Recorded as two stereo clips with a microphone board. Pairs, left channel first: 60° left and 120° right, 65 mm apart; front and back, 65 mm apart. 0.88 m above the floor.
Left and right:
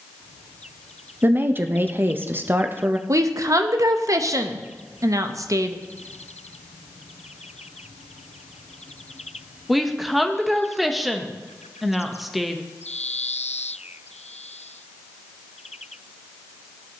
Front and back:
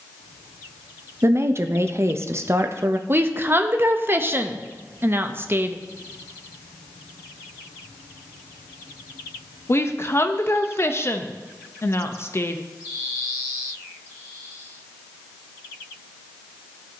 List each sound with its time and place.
1.2 s a woman speaking: 160° right, 0.6 m
3.1 s a woman speaking: 130° right, 0.6 m
9.7 s a woman speaking: 30° right, 0.6 m